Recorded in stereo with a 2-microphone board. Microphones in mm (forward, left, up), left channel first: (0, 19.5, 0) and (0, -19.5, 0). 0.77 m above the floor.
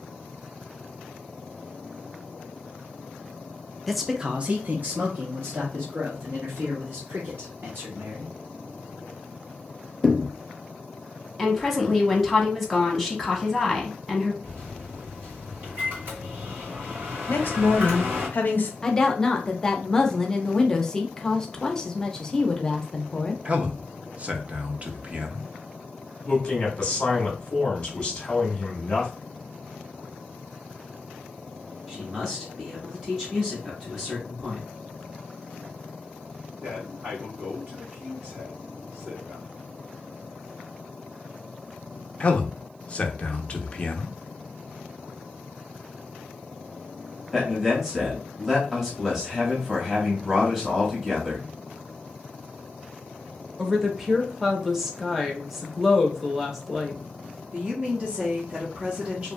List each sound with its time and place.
3.9 s a man speaking: 5° left (ahead or behind), 0.5 m; by 8.3 s 80° right, 2.5 m
10.0 s a thud: 10° left (ahead or behind), 0.6 m
11.4 s a woman speaking: centre (ahead or behind), 0.9 m
14.4 s a microwave: 60° right (ahead or behind), 1.6 m
17.3 s a woman speaking: 55° left (ahead or behind), 0.7 m
18.8 s a woman speaking: 15° left (ahead or behind), 0.5 m
23.4 s a man speaking: 30° right (ahead or behind), 0.6 m
26.2 s a man speaking: 15° left (ahead or behind), 1.0 m
31.9 s a man speaking: 15° right (ahead or behind), 0.9 m
36.6 s a man speaking: 65° right (ahead or behind), 1.7 m
42.2 s a man speaking: 30° left (ahead or behind), 0.5 m
47.3 s a man speaking: 10° right (ahead or behind), 1.1 m
53.6 s a woman speaking: 5° right (ahead or behind), 0.7 m
57.5 s a woman speaking: 30° right (ahead or behind), 1.0 m